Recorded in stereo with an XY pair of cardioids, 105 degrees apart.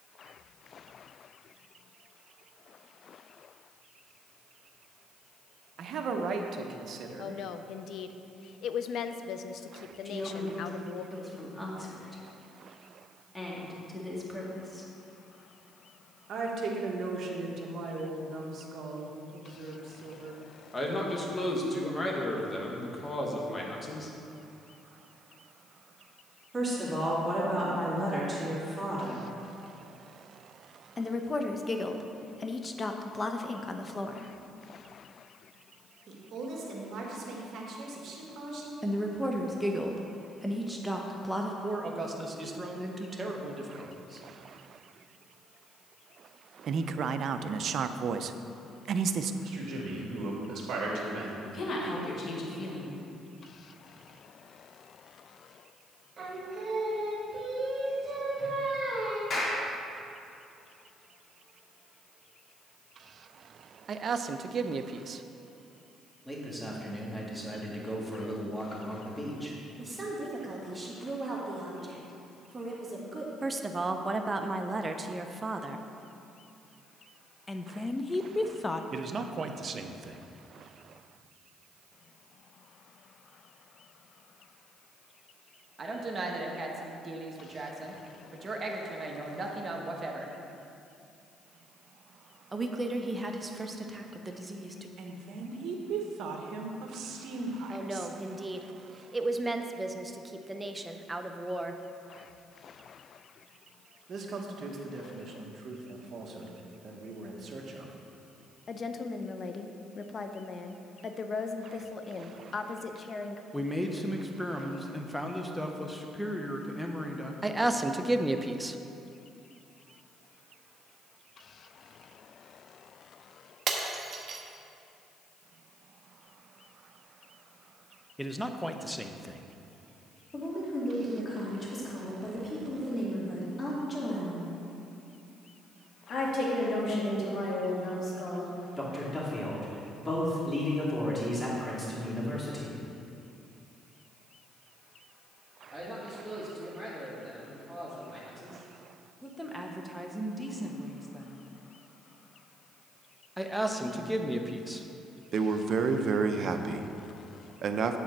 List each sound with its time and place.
5.8 s a man speaking: 60° right, 0.9 m
7.2 s a woman speaking: 70° left, 0.5 m
10.1 s a woman speaking: 10° left, 2.0 m
16.3 s a woman speaking: 55° right, 1.5 m
20.7 s a man speaking: 30° left, 1.6 m
26.5 s a woman speaking: 15° right, 3 m
31.0 s a woman speaking: 30° left, 0.8 m
36.1 s a woman speaking: 60° right, 2.0 m
38.8 s a woman speaking: straight ahead, 0.8 m
41.6 s a man speaking: 25° right, 1.1 m
46.7 s a man speaking: 55° right, 0.5 m
49.4 s a man speaking: 60° right, 2 m
51.5 s a woman speaking: 55° left, 1.5 m
56.2 s singing: 35° right, 3 m
59.3 s a clap: 45° left, 3 m
63.9 s a man speaking: 45° right, 0.5 m
66.2 s a man speaking: 5° left, 2.0 m
69.8 s a woman speaking: 20° right, 1.9 m
73.4 s a woman speaking: 25° right, 0.6 m
77.5 s a woman speaking: 20° left, 0.6 m
78.9 s a man speaking: 45° right, 0.7 m
85.8 s a woman speaking: 35° right, 1.3 m
92.5 s a woman speaking: 20° right, 0.9 m
95.0 s a woman speaking: 70° right, 1.2 m
97.7 s a woman speaking: 15° right, 0.7 m
104.1 s a man speaking: 45° right, 1.4 m
108.7 s a woman speaking: 40° left, 0.7 m
113.5 s a man speaking: 5° left, 1.0 m
117.4 s a man speaking: 10° right, 0.6 m
123.7 s breaking glass: 55° right, 1.2 m
128.2 s a man speaking: straight ahead, 0.7 m
130.3 s a woman speaking: 25° left, 2.5 m
136.1 s a woman speaking: 60° left, 2.5 m
138.8 s a man speaking: 20° left, 3 m
145.7 s a man speaking: 10° left, 2.5 m
149.2 s a woman speaking: 5° left, 1.3 m
153.4 s a man speaking: straight ahead, 0.8 m
155.3 s a man speaking: 50° right, 0.7 m